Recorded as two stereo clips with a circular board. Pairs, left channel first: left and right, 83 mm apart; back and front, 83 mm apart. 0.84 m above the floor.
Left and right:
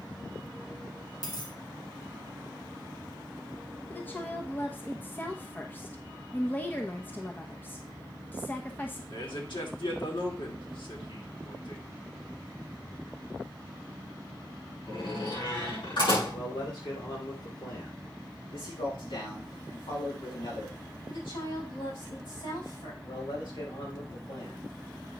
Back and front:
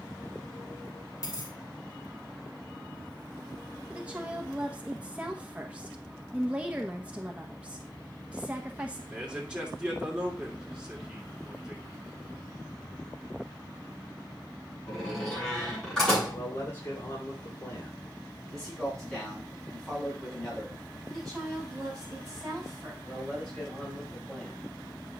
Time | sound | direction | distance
1.2 | a dropped coin | 130° left | 3.5 m
3.9 | a woman speaking | 55° left | 0.9 m
9.1 | a man speaking | 80° left | 2.5 m
14.9 | a door slam | 95° left | 6.5 m
16.3 | a man speaking | 115° left | 3 m
18.5 | a man speaking | 95° left | 6 m
21.1 | a woman speaking | 95° left | 7 m
23.0 | a man speaking | 95° left | 5 m